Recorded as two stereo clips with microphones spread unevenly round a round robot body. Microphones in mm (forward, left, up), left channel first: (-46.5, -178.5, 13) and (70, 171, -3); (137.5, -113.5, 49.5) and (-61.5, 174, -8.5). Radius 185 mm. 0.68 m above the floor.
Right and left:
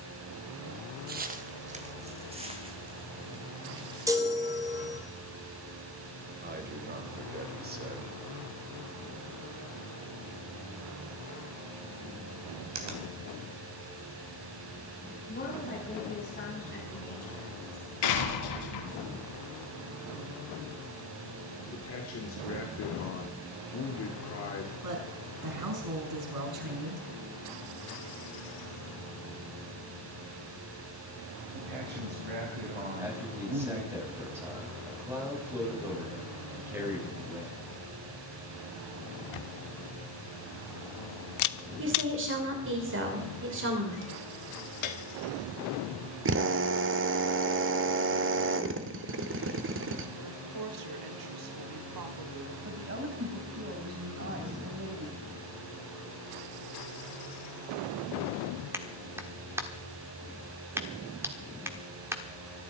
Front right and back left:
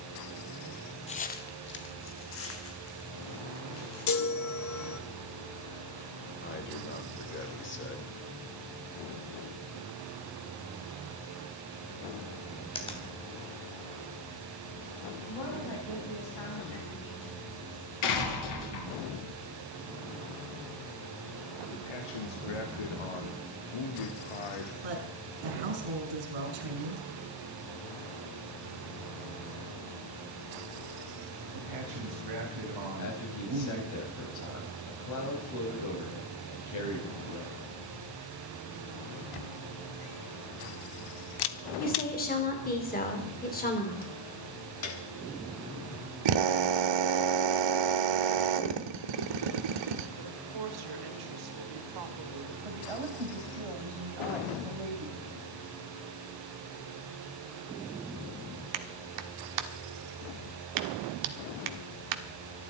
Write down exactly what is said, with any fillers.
I do not forget, he said. Mortal had greatly astonished at the angel. The passions grabbed him on wounded pride. But the household is well trained. The passions grabbed him on. After he had sat there for a time, a cloud floated over him and carried him away. You say it shall not be so. It shall not.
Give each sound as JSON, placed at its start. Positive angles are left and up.
{"t": 1.1, "sound": "footsteps", "azimuth_deg": 5, "distance_m": 1.0}
{"t": 4.1, "sound": "a chime", "azimuth_deg": -10, "distance_m": 2.5}
{"t": 6.4, "sound": "a man speaking", "azimuth_deg": 5, "distance_m": 3.5}
{"t": 12.8, "sound": "a finger snap", "azimuth_deg": 20, "distance_m": 3.5}
{"t": 15.3, "sound": "a woman speaking", "azimuth_deg": -40, "distance_m": 6.5}
{"t": 18.0, "sound": "a door slam", "azimuth_deg": -80, "distance_m": 9.5}
{"t": 21.7, "sound": "a man speaking", "azimuth_deg": -55, "distance_m": 2.0}
{"t": 24.8, "sound": "a woman speaking", "azimuth_deg": 115, "distance_m": 5.5}
{"t": 31.5, "sound": "a man speaking", "azimuth_deg": 100, "distance_m": 4.0}
{"t": 33.0, "sound": "a man speaking", "azimuth_deg": -15, "distance_m": 5.0}
{"t": 39.3, "sound": "a camera shutter", "azimuth_deg": -95, "distance_m": 0.9}
{"t": 41.8, "sound": "a woman speaking", "azimuth_deg": 15, "distance_m": 3.0}
{"t": 44.8, "sound": "a piano", "azimuth_deg": -110, "distance_m": 2.5}
{"t": 46.2, "sound": "a drill", "azimuth_deg": 130, "distance_m": 1.1}
{"t": 50.2, "sound": "a woman speaking", "azimuth_deg": 110, "distance_m": 2.0}
{"t": 52.6, "sound": "a woman speaking", "azimuth_deg": 130, "distance_m": 4.0}
{"t": 58.7, "sound": "a clap", "azimuth_deg": 155, "distance_m": 1.3}